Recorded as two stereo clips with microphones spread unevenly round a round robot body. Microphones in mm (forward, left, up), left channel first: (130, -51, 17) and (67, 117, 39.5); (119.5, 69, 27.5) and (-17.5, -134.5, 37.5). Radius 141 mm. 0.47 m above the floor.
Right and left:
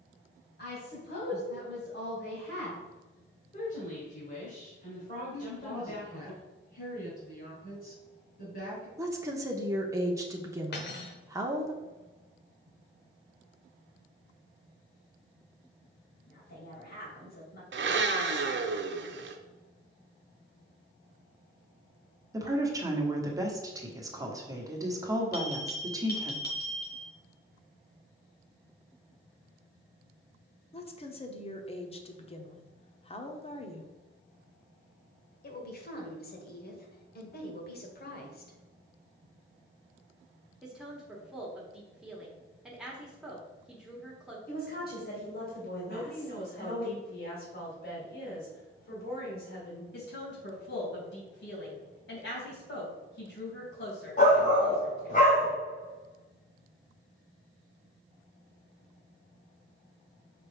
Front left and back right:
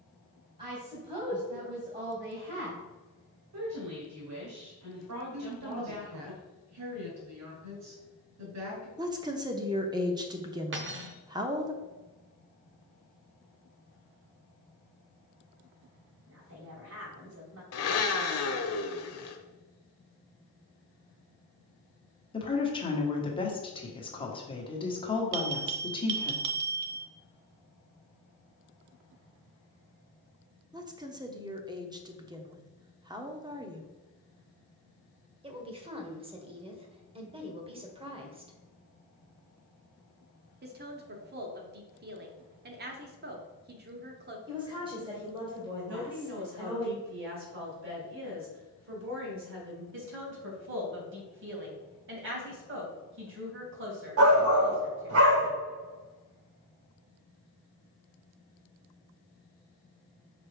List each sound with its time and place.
0.6 s a woman speaking: 60° right, 3 m
3.5 s a woman speaking: 120° right, 2 m
5.3 s a woman speaking: 120° right, 3 m
9.0 s a woman speaking: straight behind, 0.7 m
10.7 s cutlery clinking: 85° right, 0.9 m
16.2 s a woman speaking: 100° right, 3 m
17.7 s a blender: 90° left, 0.9 m
22.3 s a woman speaking: 50° left, 1.3 m
25.3 s a bell: 120° right, 0.8 m
30.7 s a woman speaking: 55° right, 1.0 m
35.4 s a woman speaking: 55° right, 1.6 m
40.6 s a woman speaking: 160° right, 1.1 m
44.5 s a woman speaking: 55° right, 2.5 m
45.9 s a woman speaking: 95° right, 2.5 m
49.9 s a woman speaking: 85° right, 3 m
54.2 s a shout: 110° right, 1.7 m